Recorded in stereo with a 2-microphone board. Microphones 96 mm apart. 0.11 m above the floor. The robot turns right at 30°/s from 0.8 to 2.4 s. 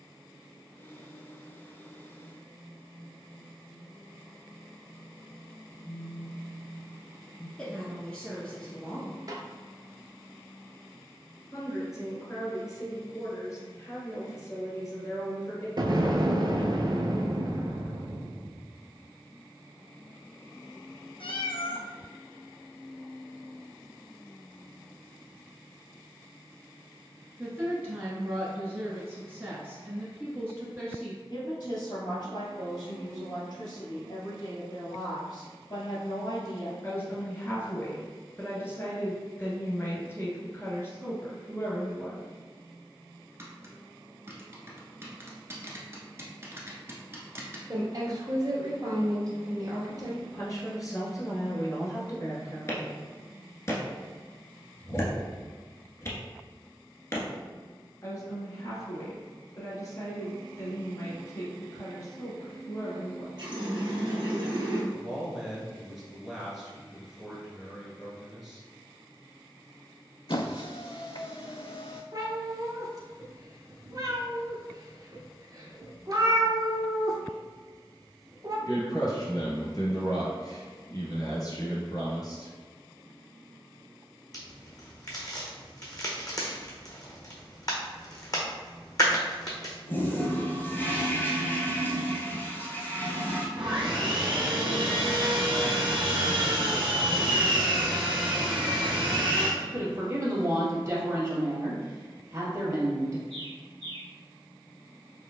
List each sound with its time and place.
5.8 s a phone buzzing: 30° right (ahead or behind), 1.2 m
7.6 s a woman speaking: 5° left (ahead or behind), 1.1 m
9.3 s a snare drum: 45° right (ahead or behind), 0.7 m
11.5 s a woman speaking: 35° left (ahead or behind), 1.7 m
15.8 s an explosion: 55° right (ahead or behind), 0.5 m
21.2 s a cat meowing: 80° left, 0.6 m
27.4 s a woman speaking: 20° right (ahead or behind), 1.1 m
31.3 s a woman speaking: 50° left (ahead or behind), 1.8 m
36.8 s a woman speaking: 25° left (ahead or behind), 1.6 m
43.4 s tapping: 30° right (ahead or behind), 1.0 m
47.7 s a woman speaking: 45° right (ahead or behind), 1.9 m
50.2 s a woman speaking: 40° left (ahead or behind), 1.7 m
52.7 s a clap: 30° left (ahead or behind), 1.0 m
58.0 s a woman speaking: 40° left (ahead or behind), 1.7 m
63.4 s a running tap: 55° right (ahead or behind), 1.8 m
64.9 s a man speaking: centre (ahead or behind), 1.4 m
70.3 s a squeak: 60° left (ahead or behind), 0.6 m
72.1 s a cat meowing: 45° right (ahead or behind), 0.9 m
78.7 s a man speaking: 45° left (ahead or behind), 1.7 m
84.3 s a crack: 45° left (ahead or behind), 1.2 m
89.9 s a toilet flushing: 20° left (ahead or behind), 1.2 m
93.6 s sawing: 60° right (ahead or behind), 1.9 m
99.6 s a woman speaking: 35° right (ahead or behind), 2.0 m
103.3 s a bird: 75° left (ahead or behind), 1.8 m